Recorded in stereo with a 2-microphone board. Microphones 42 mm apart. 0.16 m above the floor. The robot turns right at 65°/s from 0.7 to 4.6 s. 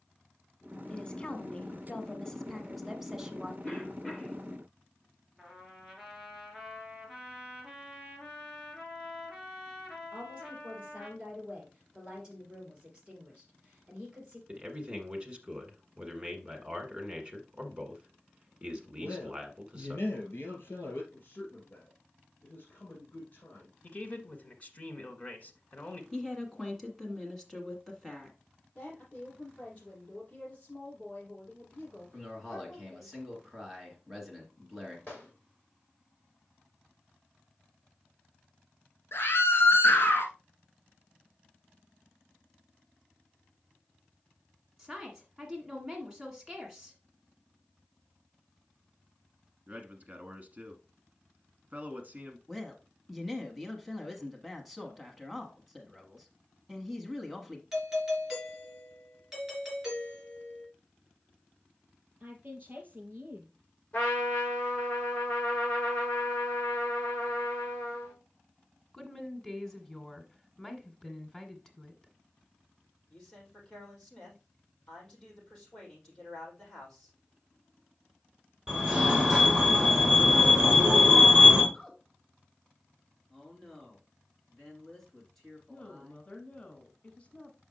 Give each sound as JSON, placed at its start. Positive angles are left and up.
{"t": 0.9, "sound": "a woman speaking", "side_deg": 20, "distance_m": 1.1}
{"t": 3.6, "sound": "a cough", "azimuth_deg": 125, "distance_m": 1.7}
{"t": 5.4, "sound": "a trumpet", "side_deg": -5, "distance_m": 2.5}
{"t": 10.1, "sound": "a woman speaking", "side_deg": -20, "distance_m": 3.0}
{"t": 14.5, "sound": "a man speaking", "side_deg": -25, "distance_m": 1.3}
{"t": 19.0, "sound": "a man speaking", "side_deg": 60, "distance_m": 4.0}
{"t": 21.1, "sound": "a man speaking", "side_deg": 45, "distance_m": 3.0}
{"t": 23.8, "sound": "a man speaking", "side_deg": 35, "distance_m": 1.4}
{"t": 26.1, "sound": "a woman speaking", "side_deg": 5, "distance_m": 1.8}
{"t": 28.8, "sound": "a woman speaking", "side_deg": 30, "distance_m": 5.0}
{"t": 32.1, "sound": "a man speaking", "side_deg": -5, "distance_m": 2.5}
{"t": 35.1, "sound": "a gunshot", "side_deg": 40, "distance_m": 5.5}
{"t": 39.1, "sound": "a scream", "side_deg": 60, "distance_m": 2.5}
{"t": 44.8, "sound": "a woman speaking", "side_deg": -10, "distance_m": 1.7}
{"t": 49.7, "sound": "a man speaking", "side_deg": -40, "distance_m": 1.3}
{"t": 52.5, "sound": "a man speaking", "side_deg": 0, "distance_m": 1.0}
{"t": 57.7, "sound": "a doorbell", "side_deg": -10, "distance_m": 3.0}
{"t": 62.2, "sound": "a woman speaking", "side_deg": -45, "distance_m": 4.0}
{"t": 63.9, "sound": "a trumpet", "side_deg": 35, "distance_m": 5.5}
{"t": 68.9, "sound": "a woman speaking", "side_deg": 10, "distance_m": 1.4}
{"t": 73.1, "sound": "a man speaking", "side_deg": 15, "distance_m": 6.0}
{"t": 78.7, "sound": "a fire alarm", "side_deg": -15, "distance_m": 2.5}
{"t": 81.7, "sound": "a woman speaking", "side_deg": 10, "distance_m": 2.0}
{"t": 83.3, "sound": "a man speaking", "side_deg": 10, "distance_m": 2.5}
{"t": 85.7, "sound": "a woman speaking", "side_deg": 30, "distance_m": 1.3}